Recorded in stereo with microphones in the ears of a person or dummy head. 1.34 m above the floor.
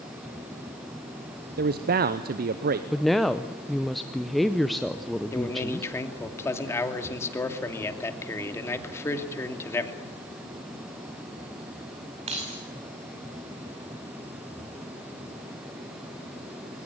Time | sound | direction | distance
1.6 | a man speaking | 45° right (ahead or behind) | 0.8 m
2.9 | a woman speaking | 5° left (ahead or behind) | 0.7 m
5.3 | a man speaking | 10° left (ahead or behind) | 2.5 m
12.3 | keys jangling | 35° right (ahead or behind) | 5.5 m